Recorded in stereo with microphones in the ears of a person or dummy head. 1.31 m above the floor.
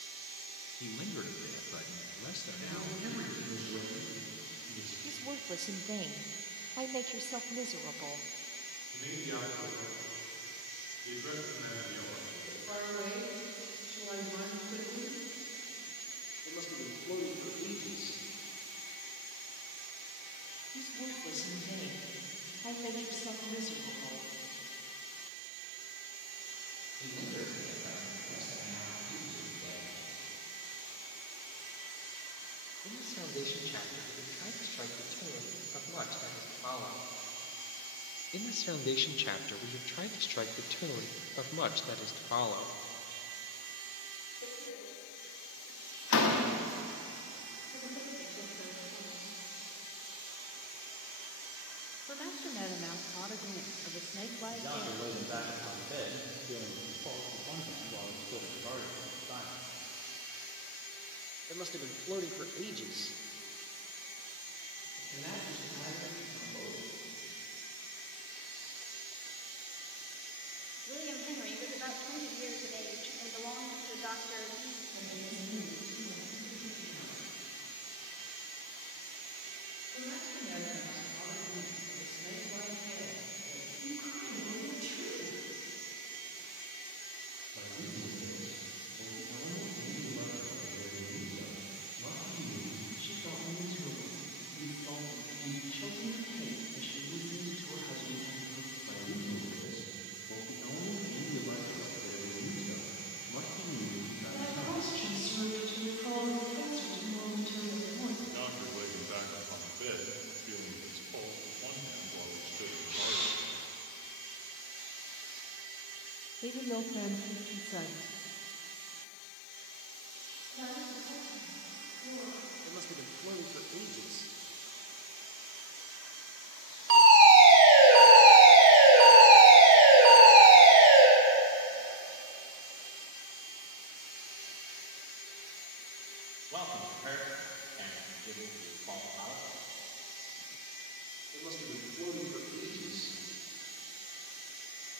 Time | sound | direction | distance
0.8 | a man speaking | 75° left (ahead or behind) | 0.8 m
2.6 | a man speaking | 75° right (ahead or behind) | 2 m
5.0 | a woman speaking | 20° right (ahead or behind) | 0.7 m
8.9 | a man speaking | 85° right | 4 m
12.3 | a woman speaking | 5° right (ahead or behind) | 5.5 m
16.4 | a man speaking | 45° left (ahead or behind) | 2.0 m
20.7 | a woman speaking | 35° left (ahead or behind) | 2.5 m
27.0 | a man speaking | 35° right (ahead or behind) | 4.5 m
32.8 | a man speaking | 15° left (ahead or behind) | 1.7 m
38.3 | a man speaking | 50° left (ahead or behind) | 0.6 m
44.4 | a door slam | 70° left (ahead or behind) | 1.2 m
47.7 | a woman speaking | 5° left (ahead or behind) | 4.5 m
52.1 | a woman speaking | 10° left (ahead or behind) | 1.0 m
54.5 | a man speaking | 20° right (ahead or behind) | 1.2 m
61.5 | a man speaking | centre (ahead or behind) | 0.9 m
65.0 | a man speaking | centre (ahead or behind) | 5 m
70.9 | a woman speaking | centre (ahead or behind) | 2 m
74.9 | a woman speaking | 80° right | 5.5 m
79.9 | a woman speaking | 40° right (ahead or behind) | 4.5 m
83.8 | a woman speaking | 85° right | 4.5 m
87.5 | a man speaking | 55° right (ahead or behind) | 2.5 m
93.0 | a woman speaking | 5° left (ahead or behind) | 4 m
98.8 | a man speaking | 60° left (ahead or behind) | 1.5 m
104.3 | a woman speaking | 5° left (ahead or behind) | 5.5 m
108.2 | a man speaking | 65° right (ahead or behind) | 1.4 m
112.5 | a camera shutter | 10° right (ahead or behind) | 4.5 m
116.4 | a woman speaking | 30° left (ahead or behind) | 0.8 m
120.5 | a woman speaking | 40° right (ahead or behind) | 4.5 m
122.7 | a man speaking | 60° right (ahead or behind) | 0.9 m
126.9 | a fire alarm | 65° right (ahead or behind) | 3 m
136.5 | a man speaking | 25° right (ahead or behind) | 1.7 m
141.3 | a man speaking | 25° right (ahead or behind) | 2.5 m